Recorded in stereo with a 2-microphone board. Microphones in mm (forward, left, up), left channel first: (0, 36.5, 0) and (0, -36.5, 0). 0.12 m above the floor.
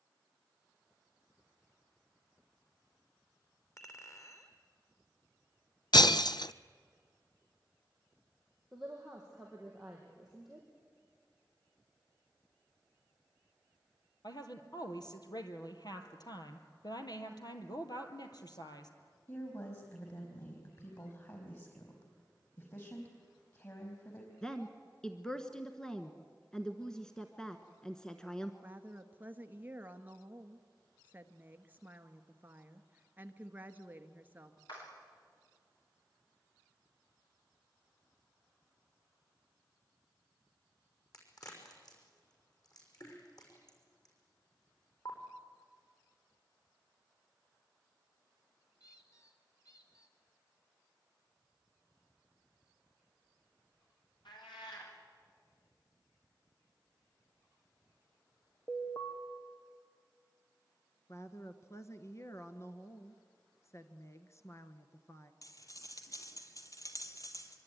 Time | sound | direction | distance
3.8 | a clink | 40° left (ahead or behind) | 3 m
5.9 | breaking glass | 65° left (ahead or behind) | 0.5 m
8.7 | a woman speaking | centre (ahead or behind) | 3.5 m
14.2 | a woman speaking | 60° left (ahead or behind) | 2.5 m
19.3 | a woman speaking | 40° left (ahead or behind) | 5 m
24.4 | a woman speaking | 10° left (ahead or behind) | 1.2 m
28.6 | a woman speaking | 25° right (ahead or behind) | 1.5 m
34.7 | a clap | 65° left (ahead or behind) | 9.5 m
41.1 | a crack | 50° left (ahead or behind) | 6 m
48.8 | a squeak | 45° left (ahead or behind) | 2 m
54.2 | a cat meowing | 75° left (ahead or behind) | 7.5 m
58.7 | an alarm | 35° left (ahead or behind) | 3 m
61.1 | a woman speaking | 40° left (ahead or behind) | 1.4 m
65.4 | cutlery clinking | 45° left (ahead or behind) | 2 m